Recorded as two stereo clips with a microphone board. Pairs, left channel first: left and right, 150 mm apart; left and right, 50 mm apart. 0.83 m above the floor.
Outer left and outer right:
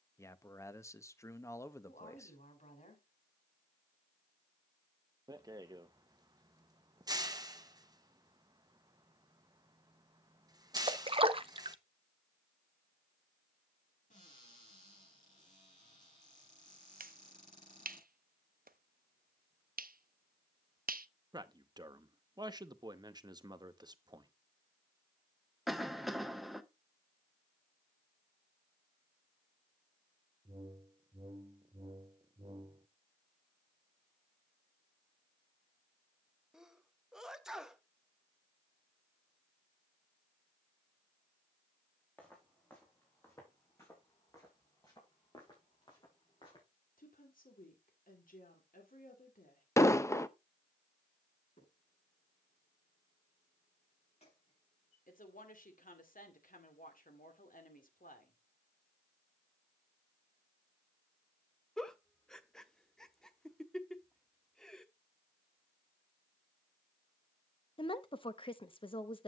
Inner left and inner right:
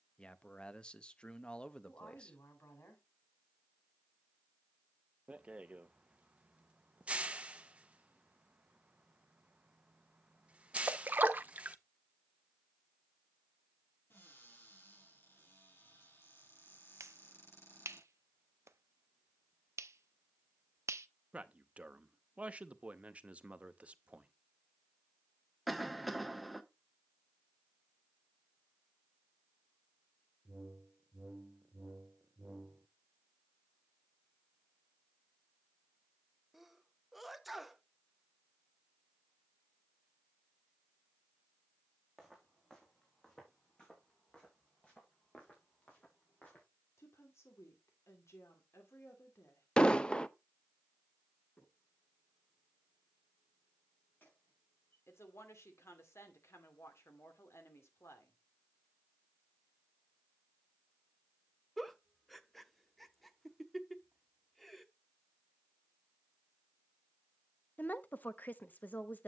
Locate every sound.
0.2 s a man speaking: 20° left (ahead or behind), 0.6 m
1.9 s a woman speaking: 55° left (ahead or behind), 4 m
5.3 s a rattle: 25° right (ahead or behind), 0.7 m
10.8 s a splash: 35° right (ahead or behind), 0.6 m
14.1 s a cupboard door: 55° left (ahead or behind), 7.5 m
17.0 s a finger snap: 70° right (ahead or behind), 0.6 m
21.3 s a man speaking: 25° right (ahead or behind), 0.8 m
25.7 s a cough: centre (ahead or behind), 0.9 m
30.4 s a whoosh: 35° right (ahead or behind), 0.6 m
36.5 s a sneeze: 5° right (ahead or behind), 1.0 m
42.2 s footsteps: 10° left (ahead or behind), 4 m; by 46.7 s 30° left (ahead or behind), 6 m
47.0 s a woman speaking: 65° left (ahead or behind), 2.5 m
49.8 s an explosion: 20° left (ahead or behind), 0.6 m
51.6 s a crack: 45° left (ahead or behind), 7.5 m
55.1 s a woman speaking: 65° left (ahead or behind), 2 m
61.8 s a giggle: 5° left (ahead or behind), 0.9 m
67.8 s a woman speaking: 35° left (ahead or behind), 0.9 m